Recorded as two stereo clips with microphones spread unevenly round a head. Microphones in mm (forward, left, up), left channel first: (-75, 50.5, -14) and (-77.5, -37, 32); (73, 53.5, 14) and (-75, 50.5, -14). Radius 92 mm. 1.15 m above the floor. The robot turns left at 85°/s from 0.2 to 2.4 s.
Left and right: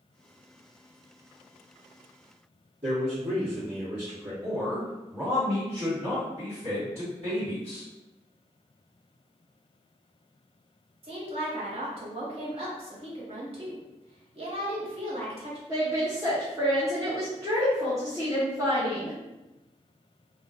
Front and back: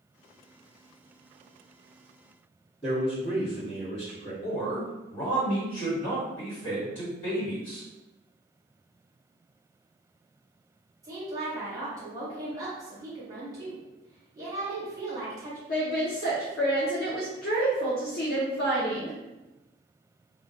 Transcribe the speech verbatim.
There was grief in the aristocrat. Or, raw meat should not be fed to babies. Seemed like I'd ought to woke him up so he could run too. Yet I didn't feel like touching. They'd been such friends, and it was dreadful to see them fighting.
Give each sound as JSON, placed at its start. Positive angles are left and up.
{"t": 2.8, "sound": "a man speaking", "azimuth_deg": -55, "distance_m": 1.2}
{"t": 4.4, "sound": "a man speaking", "azimuth_deg": -25, "distance_m": 1.4}
{"t": 11.0, "sound": "a woman speaking", "azimuth_deg": -110, "distance_m": 1.0}
{"t": 15.7, "sound": "a woman speaking", "azimuth_deg": -10, "distance_m": 0.5}